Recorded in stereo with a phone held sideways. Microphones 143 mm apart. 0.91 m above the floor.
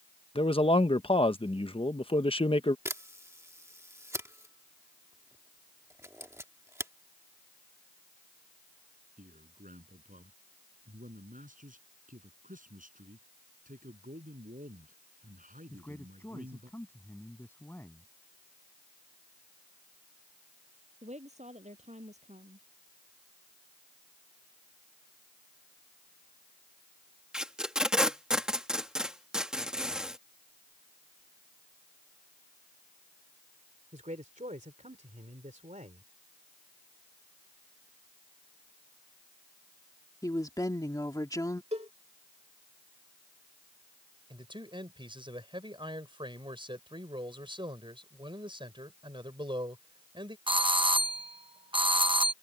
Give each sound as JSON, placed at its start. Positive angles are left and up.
{"t": 0.3, "sound": "a man speaking", "side_deg": 40}
{"t": 2.9, "sound": "a camera shutter", "side_deg": -20}
{"t": 9.2, "sound": "a man speaking", "side_deg": -75}
{"t": 15.7, "sound": "a man speaking", "side_deg": 15}
{"t": 21.0, "sound": "a woman speaking", "side_deg": -55}
{"t": 27.3, "sound": "tape being pulled", "side_deg": -5}
{"t": 33.9, "sound": "a man speaking", "side_deg": -60}
{"t": 40.2, "sound": "a woman speaking", "side_deg": 25}
{"t": 41.7, "sound": "a cowbell", "side_deg": -50}
{"t": 44.3, "sound": "a man speaking", "side_deg": -35}
{"t": 50.5, "sound": "a doorbell", "side_deg": -35}